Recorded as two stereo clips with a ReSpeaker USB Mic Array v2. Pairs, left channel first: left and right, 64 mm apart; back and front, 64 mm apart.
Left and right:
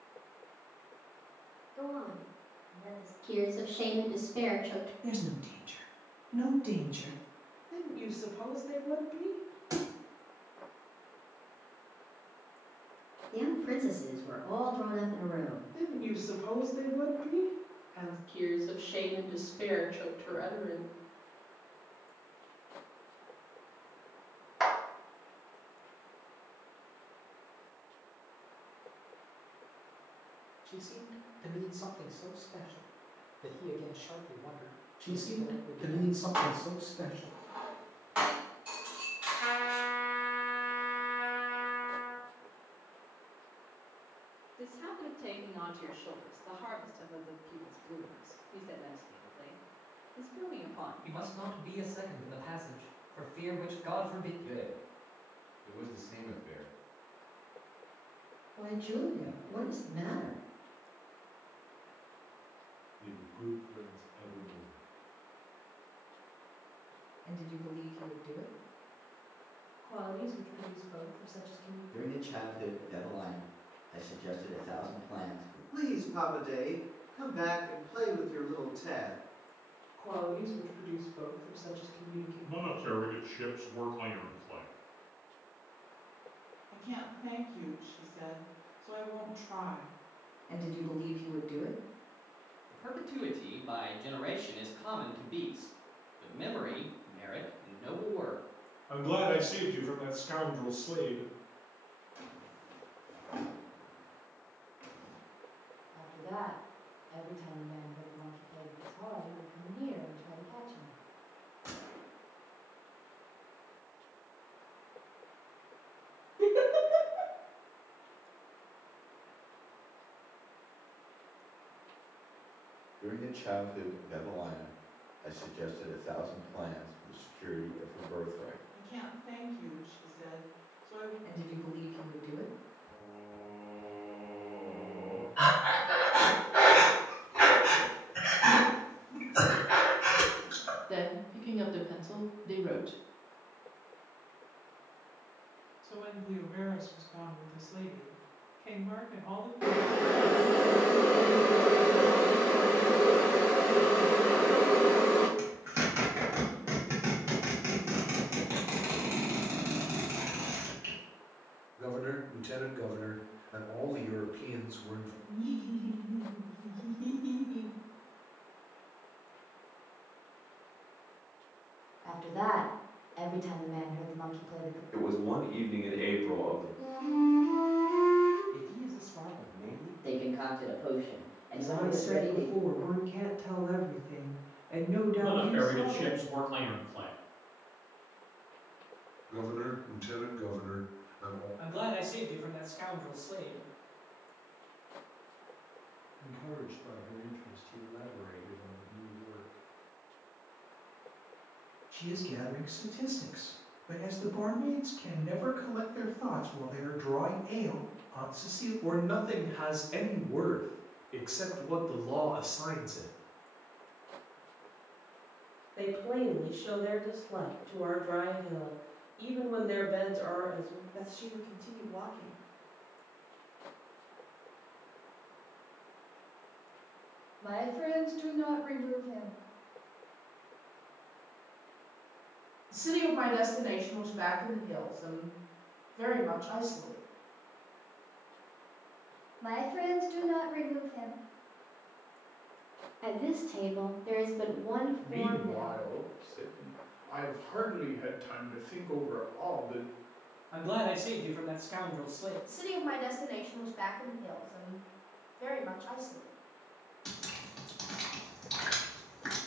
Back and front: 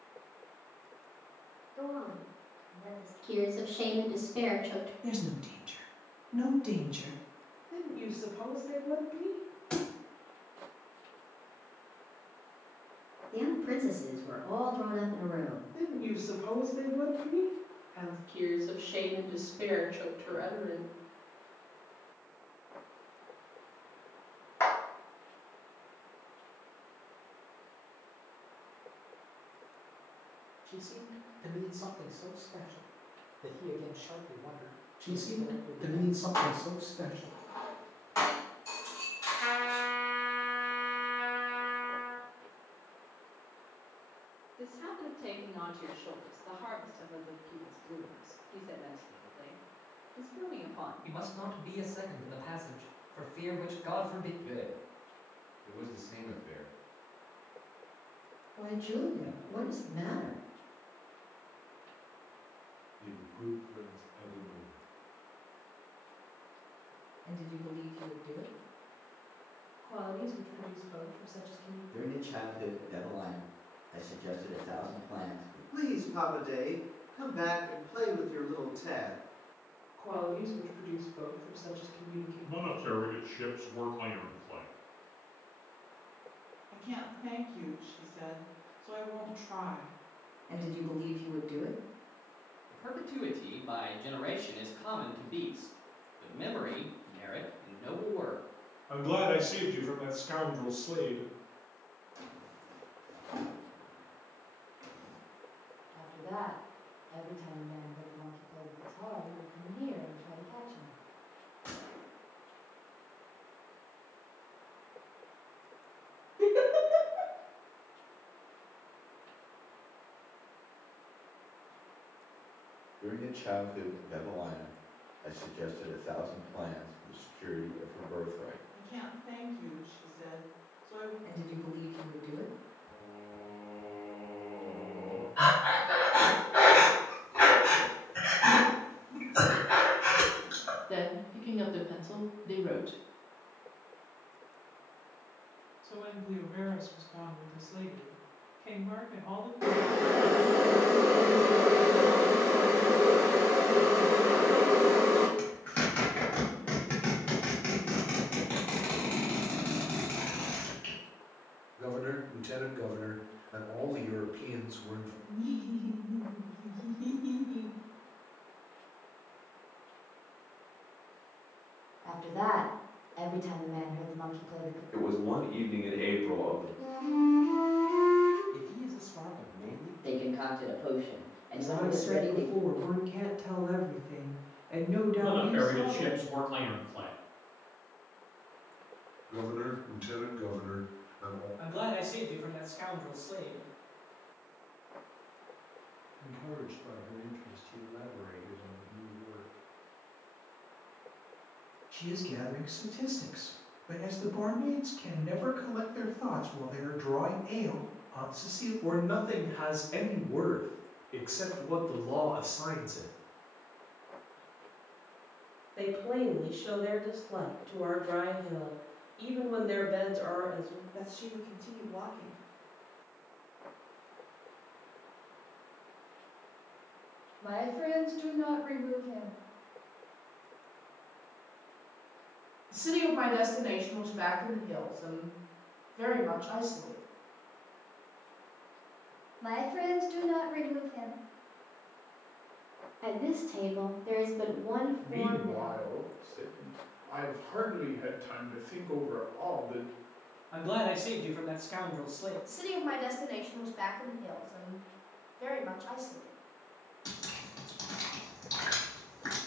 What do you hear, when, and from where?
1.8 s a woman speaking: 160° left, 0.9 m; by 3.1 s 115° right, 1.0 m
3.2 s a woman speaking: 60° right, 1.2 m
5.0 s a woman speaking: 60° right, 0.6 m
7.7 s a woman speaking: 170° left, 0.8 m
9.7 s a thud: 105° right, 0.5 m
13.3 s a woman speaking: 20° right, 0.9 m
15.7 s a woman speaking: 165° right, 1.3 m
18.3 s a woman speaking: 25° left, 0.8 m
24.6 s a clap: straight behind, 0.7 m
30.6 s a man speaking: straight ahead, 1.2 m
35.0 s a man speaking: 20° left, 1.4 m
36.3 s dishes clattering: 160° right, 0.9 m
39.4 s a trumpet: 125° right, 0.8 m
44.6 s a woman speaking: 70° right, 1.4 m
51.0 s a man speaking: 145° right, 1.8 m
54.4 s a man speaking: 145° right, 1.6 m
58.6 s a woman speaking: 145° right, 1.6 m
63.0 s a man speaking: 60° left, 0.9 m
67.2 s a woman speaking: 10° left, 1.1 m
69.8 s a woman speaking: 135° left, 0.6 m
71.9 s a man speaking: 10° left, 1.3 m
75.7 s a man speaking: 165° left, 0.9 m
80.0 s a woman speaking: 130° right, 1.5 m
82.5 s a man speaking: straight behind, 1.2 m
86.7 s a woman speaking: 70° right, 1.1 m
90.5 s a woman speaking: 45° left, 0.9 m
92.7 s a man speaking: 160° right, 0.8 m
98.9 s a man speaking: 115° left, 0.8 m
102.2 s a drawer: 30° right, 0.5 m
105.9 s a woman speaking: 160° left, 1.1 m
111.7 s a gunshot: 130° right, 1.4 m
116.4 s a giggle: 45° right, 1.0 m
123.0 s a man speaking: 155° right, 1.5 m
128.7 s a woman speaking: 175° left, 1.2 m
131.2 s a woman speaking: 150° right, 1.8 m
132.9 s singing: 160° right, 0.7 m
135.4 s breathing: 140° left, 1.3 m
140.9 s a woman speaking: 150° right, 0.7 m
145.8 s a woman speaking: 170° left, 0.8 m
149.6 s boiling: 20° right, 0.9 m
155.4 s a zipper: 125° right, 0.9 m
161.8 s a man speaking: 40° right, 0.9 m
165.2 s laughter: 125° left, 0.6 m
172.0 s a woman speaking: straight behind, 1.1 m
174.9 s a man speaking: 175° right, 1.4 m
176.8 s a flute: 145° left, 1.5 m
178.5 s a woman speaking: 130° right, 0.8 m
180.0 s a man speaking: 55° right, 1.4 m
181.5 s a woman speaking: 65° right, 0.7 m
185.2 s a man speaking: 70° right, 1.7 m
189.3 s a man speaking: 65° right, 1.7 m
191.6 s a man speaking: 155° right, 1.7 m
196.2 s a man speaking: 60° left, 0.8 m
201.9 s a man speaking: 125° right, 1.4 m
208.8 s a man speaking: 165° right, 0.9 m
215.8 s a woman speaking: 105° right, 1.3 m
220.9 s a woman speaking: 150° right, 1.2 m
227.4 s a woman speaking: 170° right, 1.3 m
232.7 s a woman speaking: 65° right, 1.8 m
239.4 s a woman speaking: 70° right, 0.8 m
243.0 s a woman speaking: 35° right, 0.8 m
245.0 s a man speaking: 5° right, 0.9 m
250.5 s a man speaking: 125° right, 0.7 m
252.4 s a woman speaking: 95° left, 0.7 m
257.1 s dripping: 170° left, 0.8 m